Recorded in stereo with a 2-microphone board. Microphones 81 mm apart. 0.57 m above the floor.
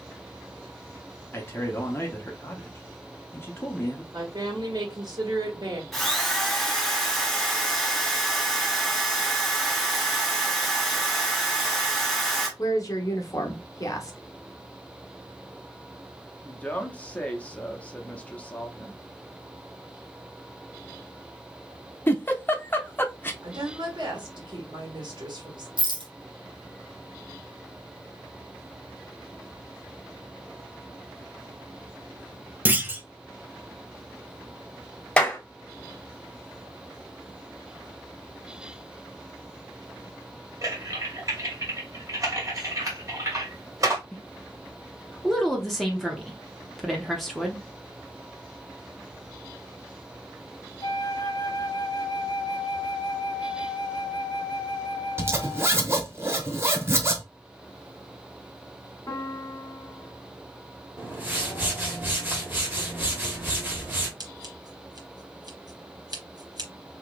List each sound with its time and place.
1.3 s a man speaking: 30° left (ahead or behind), 0.9 m
4.1 s a woman speaking: 60° right (ahead or behind), 2 m
5.9 s a drill: centre (ahead or behind), 1.2 m
12.6 s a woman speaking: 45° left (ahead or behind), 1.1 m
16.4 s a woman speaking: 15° left (ahead or behind), 0.8 m
22.1 s a giggle: 25° left (ahead or behind), 0.7 m
23.4 s a woman speaking: 65° right (ahead or behind), 2 m
25.8 s a rattle: 75° right (ahead or behind), 0.9 m
32.6 s a clunk: 20° right (ahead or behind), 0.6 m
35.2 s a clap: 15° left (ahead or behind), 1.3 m
40.6 s typing on a keyboard: 40° right (ahead or behind), 1.8 m
44.1 s a woman speaking: centre (ahead or behind), 0.8 m
50.8 s a flute: 60° left (ahead or behind), 0.6 m
55.2 s a zipper: 30° right (ahead or behind), 1.0 m
59.1 s a piano: 35° left (ahead or behind), 1.1 m
61.0 s a whoosh: 25° right (ahead or behind), 1.8 m
64.2 s scissors: 55° right (ahead or behind), 1.7 m